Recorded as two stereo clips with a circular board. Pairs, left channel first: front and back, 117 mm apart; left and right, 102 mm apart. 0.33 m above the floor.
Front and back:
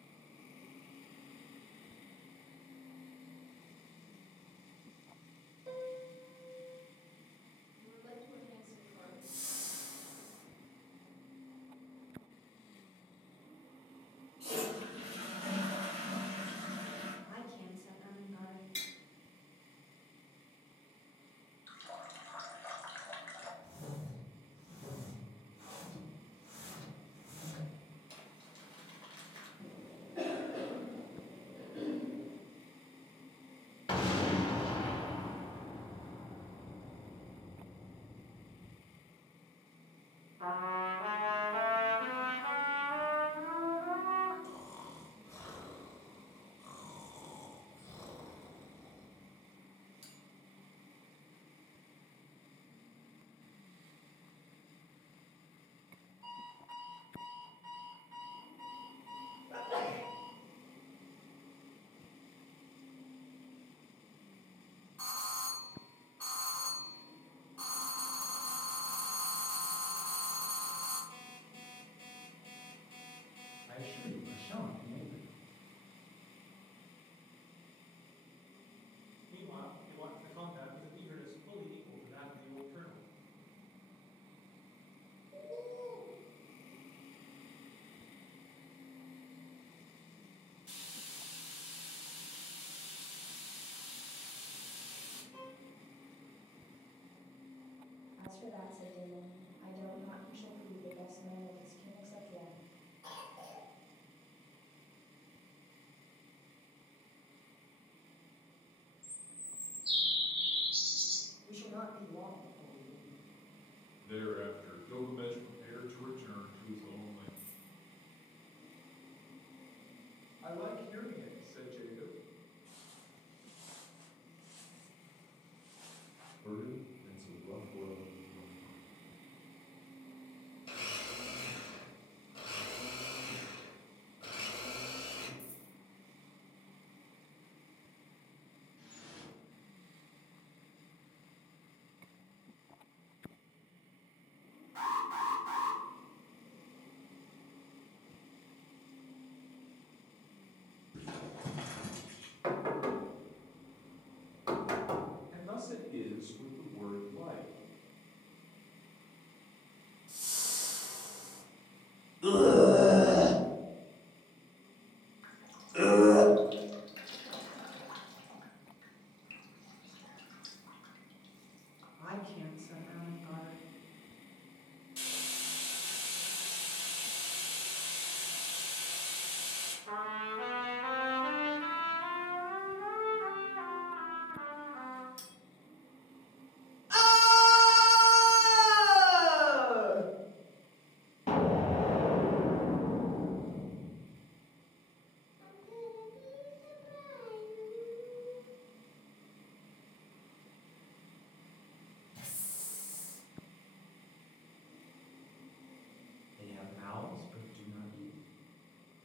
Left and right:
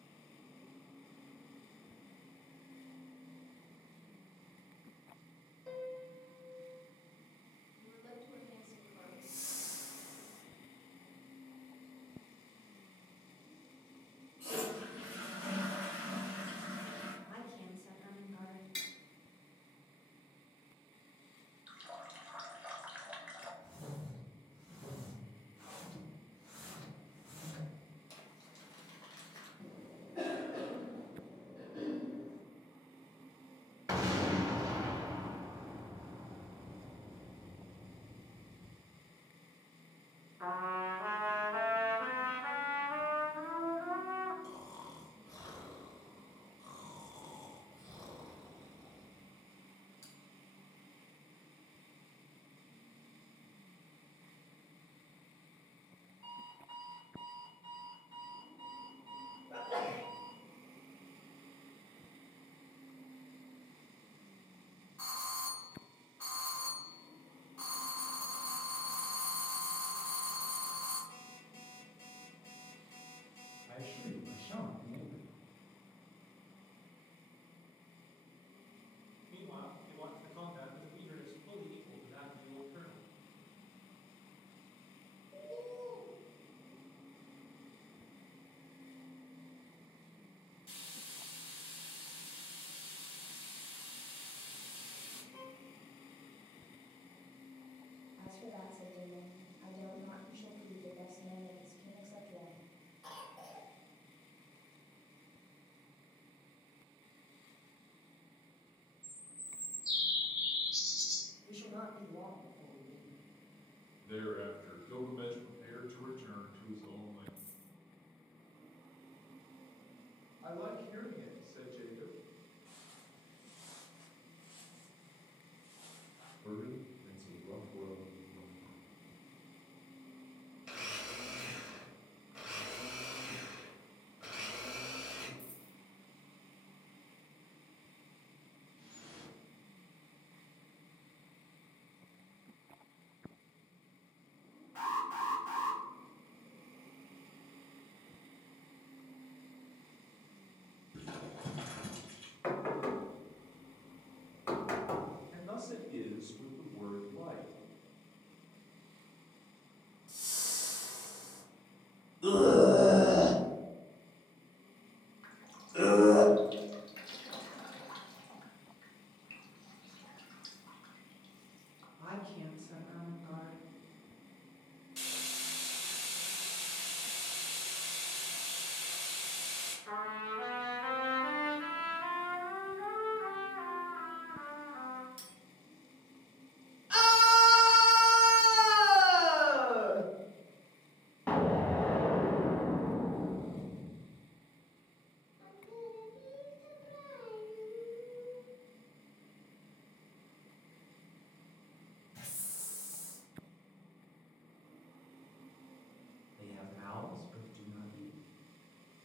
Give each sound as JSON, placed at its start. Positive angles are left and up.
{"t": 5.7, "sound": "a piano", "azimuth_deg": 165, "distance_m": 0.7}
{"t": 7.8, "sound": "a woman speaking", "azimuth_deg": 165, "distance_m": 1.4}
{"t": 9.2, "sound": "a whoosh", "azimuth_deg": 140, "distance_m": 0.9}
{"t": 14.4, "sound": "a toilet flushing", "azimuth_deg": -160, "distance_m": 1.6}
{"t": 17.2, "sound": "a woman speaking", "azimuth_deg": 40, "distance_m": 1.3}
{"t": 18.8, "sound": "tapping", "azimuth_deg": 5, "distance_m": 1.1}
{"t": 21.7, "sound": "a running tap", "azimuth_deg": -35, "distance_m": 0.6}
{"t": 23.6, "sound": "a whoosh", "azimuth_deg": -155, "distance_m": 1.7}
{"t": 28.1, "sound": "crumpling", "azimuth_deg": 135, "distance_m": 1.1}
{"t": 29.6, "sound": "a cough", "azimuth_deg": -160, "distance_m": 1.6}
{"t": 33.9, "sound": "an explosion", "azimuth_deg": -40, "distance_m": 0.8}
{"t": 40.4, "sound": "a trumpet", "azimuth_deg": -155, "distance_m": 0.7}
{"t": 44.4, "sound": "snoring", "azimuth_deg": 55, "distance_m": 0.5}
{"t": 50.0, "sound": "a bell", "azimuth_deg": 150, "distance_m": 1.1}
{"t": 56.2, "sound": "an alarm clock", "azimuth_deg": -125, "distance_m": 1.3}
{"t": 59.5, "sound": "a sneeze", "azimuth_deg": -120, "distance_m": 1.7}
{"t": 65.0, "sound": "a doorbell", "azimuth_deg": 40, "distance_m": 1.5}
{"t": 71.1, "sound": "an alarm clock", "azimuth_deg": 145, "distance_m": 1.3}
{"t": 73.7, "sound": "a man speaking", "azimuth_deg": 90, "distance_m": 1.8}
{"t": 79.3, "sound": "a man speaking", "azimuth_deg": -175, "distance_m": 1.1}
{"t": 85.3, "sound": "a bird", "azimuth_deg": 170, "distance_m": 0.8}
{"t": 90.7, "sound": "frying", "azimuth_deg": 100, "distance_m": 1.4}
{"t": 95.3, "sound": "a violin", "azimuth_deg": 115, "distance_m": 1.6}
{"t": 98.2, "sound": "a woman speaking", "azimuth_deg": -135, "distance_m": 1.2}
{"t": 103.0, "sound": "a cough", "azimuth_deg": 180, "distance_m": 1.4}
{"t": 109.0, "sound": "a bird", "azimuth_deg": 140, "distance_m": 1.1}
{"t": 111.5, "sound": "a man speaking", "azimuth_deg": -120, "distance_m": 1.7}
{"t": 114.0, "sound": "a man speaking", "azimuth_deg": 50, "distance_m": 1.0}
{"t": 117.4, "sound": "a dropped coin", "azimuth_deg": 105, "distance_m": 0.8}
{"t": 120.4, "sound": "a woman speaking", "azimuth_deg": -90, "distance_m": 1.9}
{"t": 122.7, "sound": "footsteps", "azimuth_deg": 5, "distance_m": 1.3}
{"t": 126.4, "sound": "a man speaking", "azimuth_deg": -50, "distance_m": 0.9}
{"t": 130.6, "sound": "a blender", "azimuth_deg": -10, "distance_m": 0.8}
{"t": 135.4, "sound": "a dropped coin", "azimuth_deg": -110, "distance_m": 0.6}
{"t": 138.8, "sound": "dripping", "azimuth_deg": -100, "distance_m": 1.9}
{"t": 144.8, "sound": "an alarm", "azimuth_deg": 135, "distance_m": 1.4}
{"t": 150.9, "sound": "crumpling", "azimuth_deg": -110, "distance_m": 1.8}
{"t": 152.4, "sound": "knocking", "azimuth_deg": 145, "distance_m": 0.8}
{"t": 155.3, "sound": "a man speaking", "azimuth_deg": 130, "distance_m": 1.1}
{"t": 160.1, "sound": "a whoosh", "azimuth_deg": 130, "distance_m": 0.7}
{"t": 162.2, "sound": "a scream", "azimuth_deg": 110, "distance_m": 1.8}
{"t": 165.2, "sound": "dripping", "azimuth_deg": 45, "distance_m": 0.8}
{"t": 172.0, "sound": "a woman speaking", "azimuth_deg": -120, "distance_m": 1.9}
{"t": 175.0, "sound": "frying", "azimuth_deg": 5, "distance_m": 1.5}
{"t": 179.8, "sound": "a trumpet", "azimuth_deg": 165, "distance_m": 1.2}
{"t": 185.2, "sound": "a bell", "azimuth_deg": -115, "distance_m": 1.7}
{"t": 186.9, "sound": "a scream", "azimuth_deg": -150, "distance_m": 0.9}
{"t": 191.3, "sound": "an explosion", "azimuth_deg": 15, "distance_m": 0.5}
{"t": 195.4, "sound": "singing", "azimuth_deg": 50, "distance_m": 0.7}
{"t": 202.2, "sound": "a hiss", "azimuth_deg": 35, "distance_m": 1.1}
{"t": 206.4, "sound": "a man speaking", "azimuth_deg": -120, "distance_m": 1.1}